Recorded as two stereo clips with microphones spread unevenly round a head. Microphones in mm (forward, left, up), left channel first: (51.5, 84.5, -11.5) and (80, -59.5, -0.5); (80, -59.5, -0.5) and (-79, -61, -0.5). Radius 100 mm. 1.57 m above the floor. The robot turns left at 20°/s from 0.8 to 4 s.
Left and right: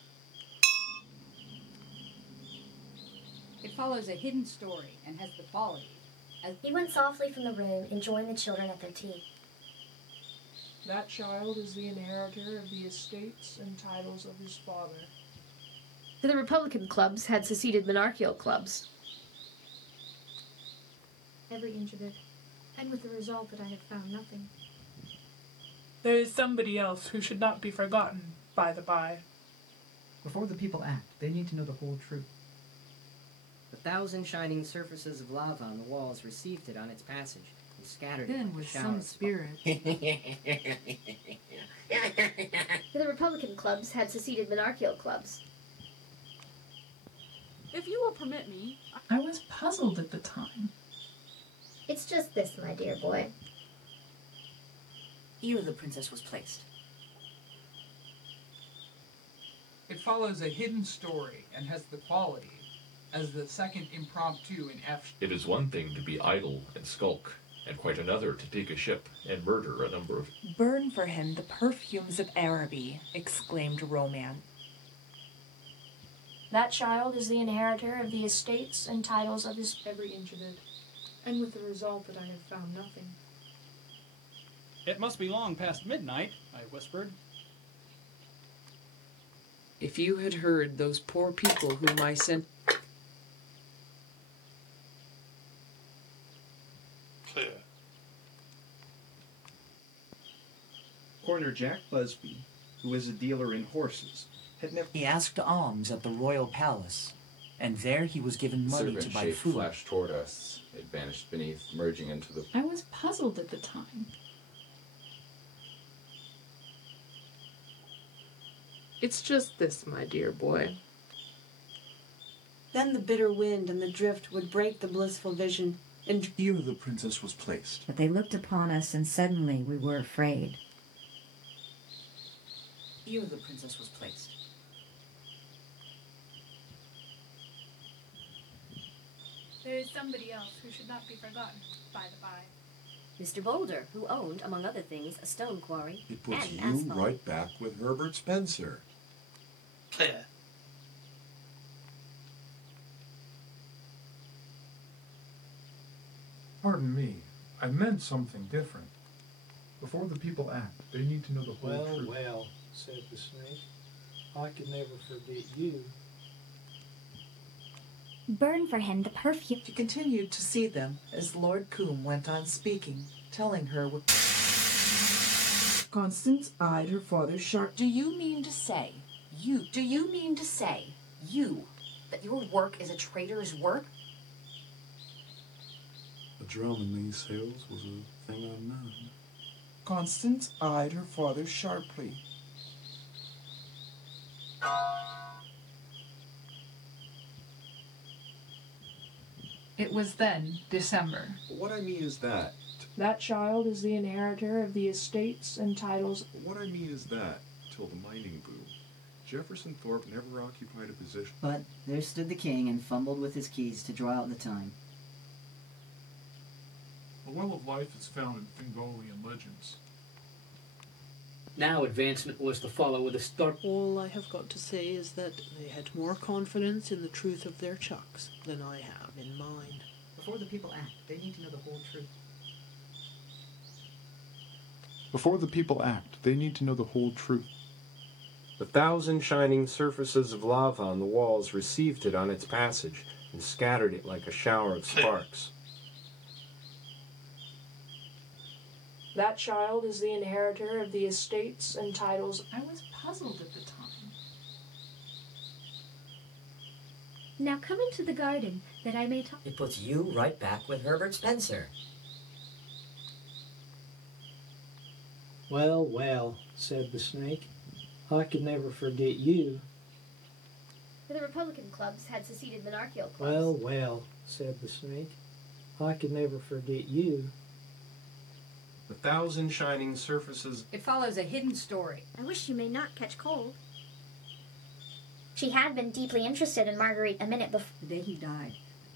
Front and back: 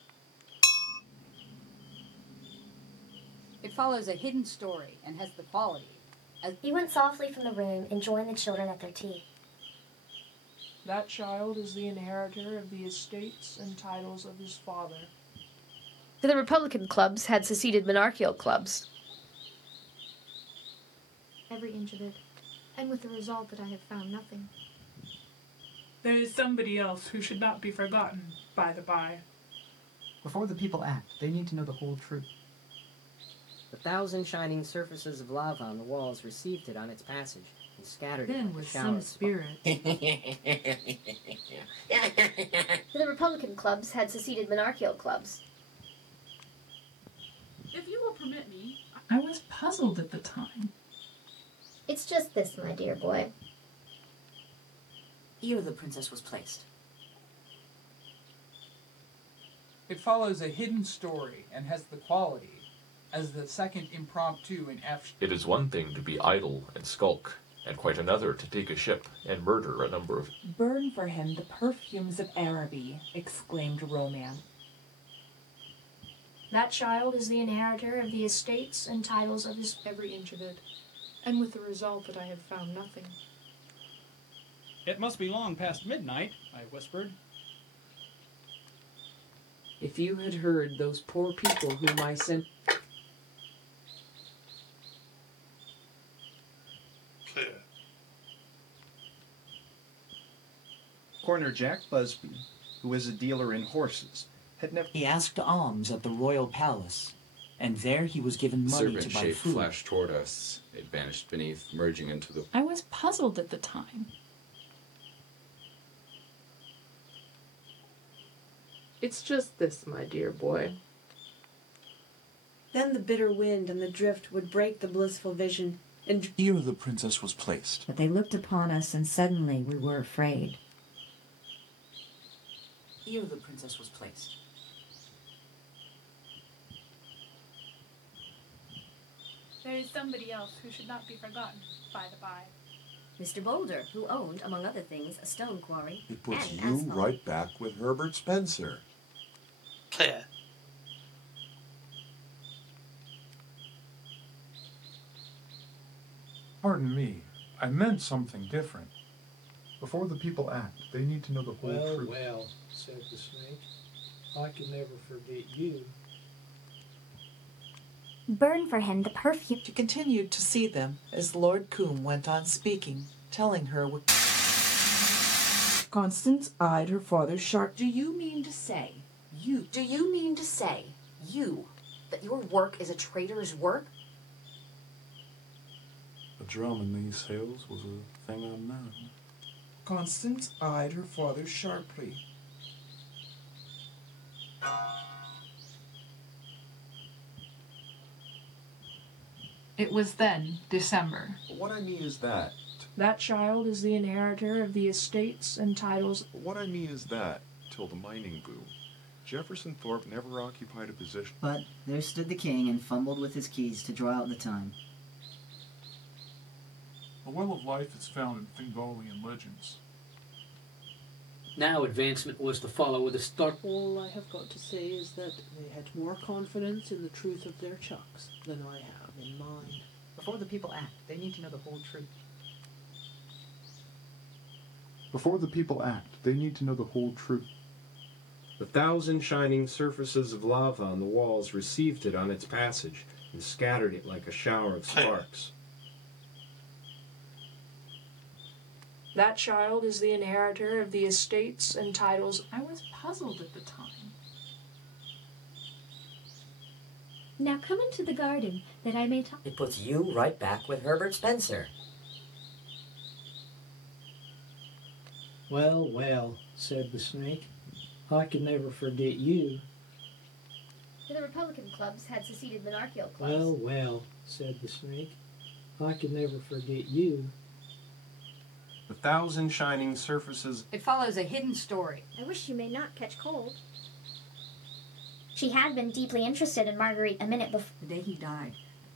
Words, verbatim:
It follows a hidden story and has the quality. As he went softly from the room and joined the children at their tea. That child is the inheritor of the estates and titles of his father. The Republican clubs had seceded monarchical clubs. Every inch of it, and with the result that I have found nothing. There is somebody else who should not be forgotten, by the by. Before the people act, they need to know the whole truth. The thousand shining surfaces of lava on the walls received it on its passage and scattered then it like with a shower some spirit. The Republican clubs had seceded monarchical clubs. If you will permit me... I was puzzled at the time. It's just this, my dear boy. Here the princess was placed. It follows a hidden story and has the quality as the second impromptu in F. It is one thing to be idle and skulk, and quite another to take a ship and murder a number of... Burn for him the perfumes of Araby, exclaimed Roman. That child is the inheritor of the estates and titles of his... Every inch of it, and with the result that I have found nothing. It must be long past midnight, I whispered. If you had heard those poor people whom I sent... Clear. Coroner Jack Busby, who was a dealer in horses, had never... He asked alms at the royal palace, and there he was given money to buy food. Flashed toward us. It vanished beneath, merging into the... I was puzzled at the time. It's just this, my dear boy. Then the bitter wind and the drift would break the blissful vision, and here the princess was placed. But they looked upon us, and suddenly we were afraid. Here the princess was placed. There is somebody else who should not be forgotten, by the by. Mister Boulder, who owned, among other things, a stone quarry. It puts and you asphalt. Right back with Herbert Spencer. Clear. Pardon me, I meant something different. Before the people act, they need to know the whole well, truth. Well, well, said the snake, I could never forget you. Burn for him the perfume. She continued to see them as Lord Coombe went on speaking, telling her with... Constance eyed her father sharp. Do you mean to say, you, do you mean to say, you, that your work is a traitor's work? A drum in these hills was a thing unknown. Constance eyed her father sharply. It was then December. But what I mean is that... That child is the inheritor of the estates and titles... But what I mean is that, till the mining boom, Jefferson Thorpe never occupied a position... But there stood the king and fumbled with his keys to draw out the time. A well of life is found in Thingolian legends. Now advancement was to follow with a start. All I have got to say is that they had more confidence in the truth of their chucks than I have in mine. Before the people act, they need to know the whole truth. Before the people act, they need to know the whole truth. The thousand shining surfaces of lava on the walls received it on its passage and scattered it like a shower of sparks. That child is the inheritor of the estates and titles. I was puzzled at the time. Now come into the garden, that I may talk. It puts you right back with Herbert Spencer. Well, well, said the snake, I could never forget you. The Republican clubs had seceded monarchical clubs. Well, well, said the snake, I could never forget you. The thousand shining surfaces... It follows a hidden story. I wish you may not catch cold. She had been deeply interested in Marguerite a minute before... The day he died,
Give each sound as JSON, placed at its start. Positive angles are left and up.
{"t": 0.6, "sound": "a bell", "azimuth_deg": -65, "distance_m": 0.5}
{"t": 3.6, "sound": "a woman speaking", "azimuth_deg": -110, "distance_m": 0.8}
{"t": 6.6, "sound": "a woman speaking", "azimuth_deg": -80, "distance_m": 1.6}
{"t": 10.8, "sound": "a woman speaking", "azimuth_deg": -90, "distance_m": 0.8}
{"t": 16.2, "sound": "a woman speaking", "azimuth_deg": -90, "distance_m": 0.6}
{"t": 21.5, "sound": "a woman speaking", "azimuth_deg": -85, "distance_m": 1.2}
{"t": 26.0, "sound": "a woman speaking", "azimuth_deg": -25, "distance_m": 1.2}
{"t": 30.2, "sound": "a man speaking", "azimuth_deg": -115, "distance_m": 1.1}
{"t": 33.7, "sound": "a man speaking", "azimuth_deg": -70, "distance_m": 0.6}
{"t": 38.3, "sound": "a woman speaking", "azimuth_deg": -80, "distance_m": 1.7}
{"t": 39.6, "sound": "laughter", "azimuth_deg": -120, "distance_m": 1.0}
{"t": 42.9, "sound": "a woman speaking", "azimuth_deg": -70, "distance_m": 1.3}
{"t": 47.7, "sound": "a woman speaking", "azimuth_deg": 30, "distance_m": 0.5}
{"t": 49.1, "sound": "a woman speaking", "azimuth_deg": -20, "distance_m": 1.7}
{"t": 51.9, "sound": "a woman speaking", "azimuth_deg": -115, "distance_m": 1.0}
{"t": 55.4, "sound": "a man speaking", "azimuth_deg": -65, "distance_m": 1.4}
{"t": 59.9, "sound": "a woman speaking", "azimuth_deg": -70, "distance_m": 1.7}
{"t": 65.2, "sound": "a man speaking", "azimuth_deg": -115, "distance_m": 1.0}
{"t": 70.4, "sound": "a woman speaking", "azimuth_deg": 70, "distance_m": 0.7}
{"t": 76.5, "sound": "a woman speaking", "azimuth_deg": -20, "distance_m": 1.5}
{"t": 79.8, "sound": "a woman speaking", "azimuth_deg": -135, "distance_m": 0.9}
{"t": 84.9, "sound": "a man speaking", "azimuth_deg": -40, "distance_m": 0.7}
{"t": 89.8, "sound": "a woman speaking", "azimuth_deg": 75, "distance_m": 0.6}
{"t": 91.4, "sound": "crushing", "azimuth_deg": -15, "distance_m": 1.7}
{"t": 97.3, "sound": "a man speaking", "azimuth_deg": -25, "distance_m": 0.9}
{"t": 101.2, "sound": "a man speaking", "azimuth_deg": -120, "distance_m": 0.7}
{"t": 104.9, "sound": "a man speaking", "azimuth_deg": -50, "distance_m": 0.8}
{"t": 108.7, "sound": "a man speaking", "azimuth_deg": -160, "distance_m": 0.9}
{"t": 112.5, "sound": "a woman speaking", "azimuth_deg": -130, "distance_m": 0.6}
{"t": 119.0, "sound": "a woman speaking", "azimuth_deg": 90, "distance_m": 0.6}
{"t": 122.7, "sound": "a woman speaking", "azimuth_deg": -35, "distance_m": 1.2}
{"t": 126.4, "sound": "a man speaking", "azimuth_deg": -115, "distance_m": 0.5}
{"t": 127.9, "sound": "a woman speaking", "azimuth_deg": -50, "distance_m": 0.6}
{"t": 133.1, "sound": "a man speaking", "azimuth_deg": -65, "distance_m": 1.4}
{"t": 139.6, "sound": "a woman speaking", "azimuth_deg": -80, "distance_m": 1.5}
{"t": 143.2, "sound": "a woman speaking", "azimuth_deg": -40, "distance_m": 0.9}
{"t": 146.1, "sound": "a man speaking", "azimuth_deg": -70, "distance_m": 0.8}
{"t": 149.9, "sound": "a man speaking", "azimuth_deg": -90, "distance_m": 0.9}
{"t": 156.6, "sound": "a man speaking", "azimuth_deg": -90, "distance_m": 1.3}
{"t": 159.8, "sound": "a man speaking", "azimuth_deg": -105, "distance_m": 1.1}
{"t": 161.6, "sound": "a man speaking", "azimuth_deg": -20, "distance_m": 1.4}
{"t": 168.3, "sound": "a woman speaking", "azimuth_deg": -70, "distance_m": 0.6}
{"t": 169.7, "sound": "a woman speaking", "azimuth_deg": -125, "distance_m": 0.9}
{"t": 174.1, "sound": "frying", "azimuth_deg": -85, "distance_m": 1.9}
{"t": 175.9, "sound": "a woman speaking", "azimuth_deg": -85, "distance_m": 0.5}
{"t": 177.8, "sound": "a woman speaking", "azimuth_deg": 45, "distance_m": 0.8}
{"t": 179.7, "sound": "a woman speaking", "azimuth_deg": -70, "distance_m": 1.5}
{"t": 186.4, "sound": "a man speaking", "azimuth_deg": -80, "distance_m": 1.3}
{"t": 189.9, "sound": "a woman speaking", "azimuth_deg": -30, "distance_m": 1.5}
{"t": 194.6, "sound": "a piano", "azimuth_deg": 0, "distance_m": 1.2}
{"t": 199.8, "sound": "a woman speaking", "azimuth_deg": -80, "distance_m": 1.6}
{"t": 201.5, "sound": "a man speaking", "azimuth_deg": -60, "distance_m": 1.5}
{"t": 203.0, "sound": "a woman speaking", "azimuth_deg": -170, "distance_m": 0.6}
{"t": 206.3, "sound": "a man speaking", "azimuth_deg": -85, "distance_m": 0.8}
{"t": 211.4, "sound": "a man speaking", "azimuth_deg": -80, "distance_m": 1.8}
{"t": 217.2, "sound": "a man speaking", "azimuth_deg": -75, "distance_m": 1.7}
{"t": 221.6, "sound": "a man speaking", "azimuth_deg": -65, "distance_m": 1.3}
{"t": 223.6, "sound": "a woman speaking", "azimuth_deg": 70, "distance_m": 0.5}
{"t": 230.2, "sound": "a man speaking", "azimuth_deg": -85, "distance_m": 1.3}
{"t": 235.1, "sound": "a man speaking", "azimuth_deg": 65, "distance_m": 0.5}
{"t": 238.6, "sound": "a man speaking", "azimuth_deg": 0, "distance_m": 0.7}
{"t": 244.9, "sound": "a man speaking", "azimuth_deg": -75, "distance_m": 1.8}
{"t": 249.2, "sound": "a woman speaking", "azimuth_deg": -155, "distance_m": 1.0}
{"t": 252.5, "sound": "a woman speaking", "azimuth_deg": -85, "distance_m": 1.5}
{"t": 257.4, "sound": "a woman speaking", "azimuth_deg": -55, "distance_m": 0.7}
{"t": 259.4, "sound": "a man speaking", "azimuth_deg": -80, "distance_m": 1.5}
{"t": 265.5, "sound": "a man speaking", "azimuth_deg": -40, "distance_m": 0.9}
{"t": 271.1, "sound": "a woman speaking", "azimuth_deg": -40, "distance_m": 0.9}
{"t": 273.2, "sound": "a man speaking", "azimuth_deg": -10, "distance_m": 0.8}
{"t": 278.9, "sound": "a man speaking", "azimuth_deg": -75, "distance_m": 1.7}
{"t": 280.7, "sound": "a woman speaking", "azimuth_deg": -85, "distance_m": 1.6}
{"t": 282.2, "sound": "a woman speaking", "azimuth_deg": 120, "distance_m": 0.5}
{"t": 285.4, "sound": "a woman speaking", "azimuth_deg": -45, "distance_m": 1.2}
{"t": 287.8, "sound": "a woman speaking", "azimuth_deg": -100, "distance_m": 1.3}